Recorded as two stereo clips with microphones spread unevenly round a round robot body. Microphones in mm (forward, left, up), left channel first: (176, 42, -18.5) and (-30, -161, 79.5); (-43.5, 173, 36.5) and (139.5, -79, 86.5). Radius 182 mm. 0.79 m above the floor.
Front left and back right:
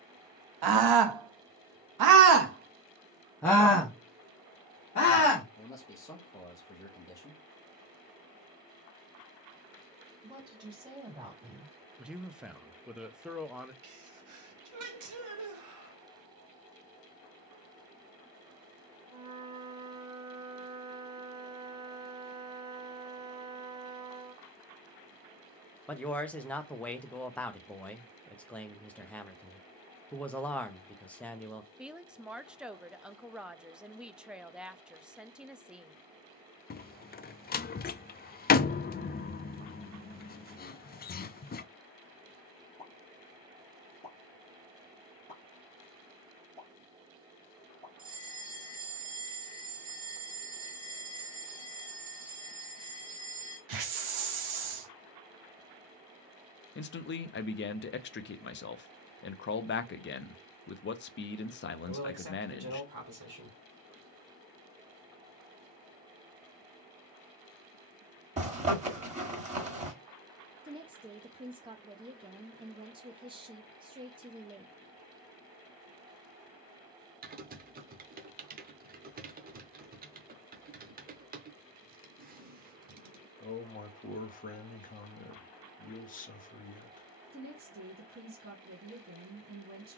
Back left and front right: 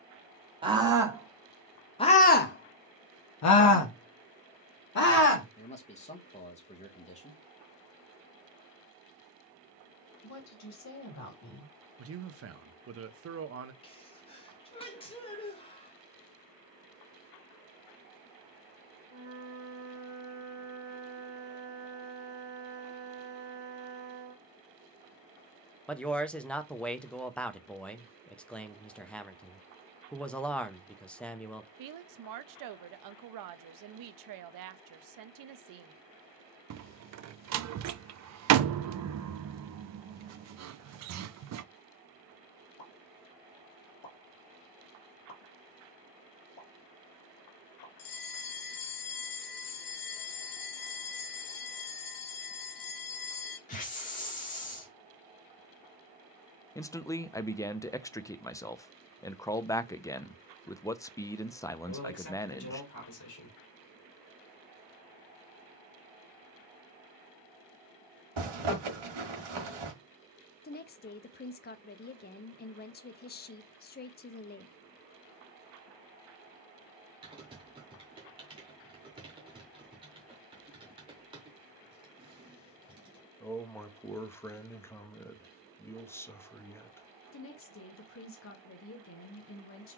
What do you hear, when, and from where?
0.6 s a scream: 135° right, 1.1 m; by 5.5 s 95° left, 1.7 m
5.6 s a man speaking: 85° left, 1.0 m
10.2 s a woman speaking: 140° left, 1.7 m
12.0 s a man speaking: 25° right, 0.7 m
13.8 s a sneeze: 170° right, 1.5 m
19.1 s a flute: 95° right, 0.9 m
25.9 s a man speaking: 65° left, 0.6 m
31.8 s a woman speaking: 35° right, 0.6 m
36.7 s a door slam: 10° right, 0.5 m
42.8 s a pop: 125° left, 1.4 m
48.0 s a bell: 165° left, 0.5 m
53.7 s a hiss: 165° right, 0.8 m
56.8 s a man speaking: 55° left, 0.6 m
61.9 s a man speaking: 170° left, 1.8 m
68.4 s a zipper: 75° right, 1.6 m
70.6 s a woman speaking: 135° left, 0.5 m
77.2 s typing on a keyboard: 115° right, 0.5 m
83.4 s a man speaking: 55° left, 1.0 m
87.3 s a woman speaking: 155° left, 1.0 m